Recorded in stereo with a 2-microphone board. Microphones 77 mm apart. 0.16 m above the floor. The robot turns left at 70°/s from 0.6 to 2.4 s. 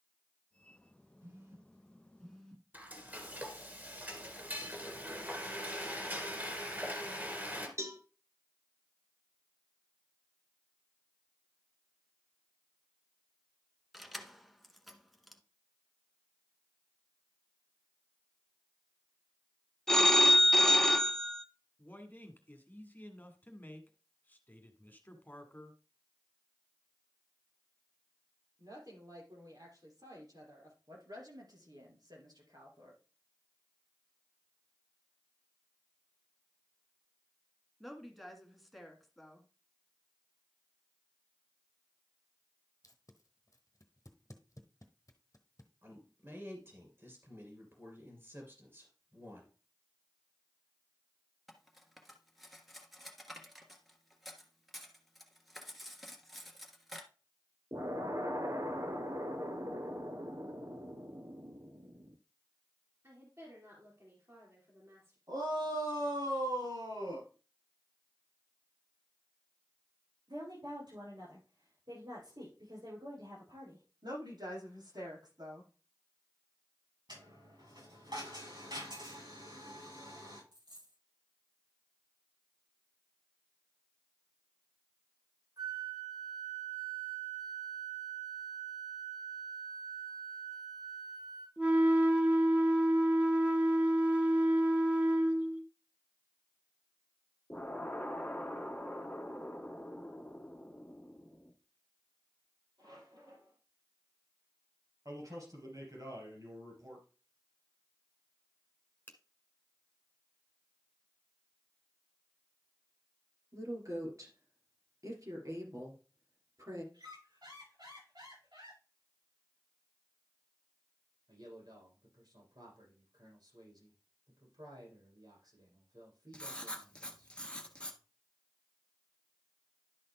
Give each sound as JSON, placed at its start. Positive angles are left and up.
{"t": 1.2, "sound": "a phone buzzing", "side_deg": -40, "distance_m": 1.7}
{"t": 2.7, "sound": "frying", "side_deg": -25, "distance_m": 2.0}
{"t": 7.8, "sound": "a cowbell", "side_deg": -45, "distance_m": 1.4}
{"t": 13.9, "sound": "keys jangling", "side_deg": 0, "distance_m": 0.9}
{"t": 19.9, "sound": "a phone ringing", "side_deg": 5, "distance_m": 0.7}
{"t": 21.8, "sound": "a man speaking", "side_deg": 25, "distance_m": 1.4}
{"t": 28.6, "sound": "a woman speaking", "side_deg": -60, "distance_m": 3.5}
{"t": 30.9, "sound": "a woman speaking", "side_deg": -65, "distance_m": 3.0}
{"t": 37.8, "sound": "a woman speaking", "side_deg": 0, "distance_m": 1.7}
{"t": 42.8, "sound": "tape being pulled", "side_deg": 50, "distance_m": 1.1}
{"t": 45.8, "sound": "a man speaking", "side_deg": -35, "distance_m": 2.5}
{"t": 51.5, "sound": "cutlery clinking", "side_deg": 0, "distance_m": 1.5}
{"t": 57.7, "sound": "an explosion", "side_deg": -50, "distance_m": 0.8}
{"t": 63.0, "sound": "a woman speaking", "side_deg": -45, "distance_m": 3.0}
{"t": 65.3, "sound": "a shout", "side_deg": -75, "distance_m": 7.5}
{"t": 70.3, "sound": "a woman speaking", "side_deg": -80, "distance_m": 8.0}
{"t": 74.0, "sound": "a woman speaking", "side_deg": -75, "distance_m": 7.5}
{"t": 77.1, "sound": "a dropped coin", "side_deg": -75, "distance_m": 7.0}
{"t": 80.5, "sound": "a dropped coin", "side_deg": -75, "distance_m": 4.5}
{"t": 85.6, "sound": "a flute", "side_deg": -55, "distance_m": 3.0}
{"t": 91.6, "sound": "a flute", "side_deg": -20, "distance_m": 1.1}
{"t": 97.5, "sound": "an explosion", "side_deg": 20, "distance_m": 1.4}
{"t": 102.8, "sound": "a squeak", "side_deg": -75, "distance_m": 4.5}
{"t": 105.0, "sound": "a man speaking", "side_deg": -50, "distance_m": 3.5}
{"t": 109.1, "sound": "a finger snap", "side_deg": 30, "distance_m": 1.5}
{"t": 113.5, "sound": "a woman speaking", "side_deg": -50, "distance_m": 3.0}
{"t": 116.9, "sound": "a squeak", "side_deg": -85, "distance_m": 7.5}
{"t": 121.3, "sound": "a man speaking", "side_deg": -75, "distance_m": 6.5}
{"t": 126.3, "sound": "writing", "side_deg": 15, "distance_m": 1.2}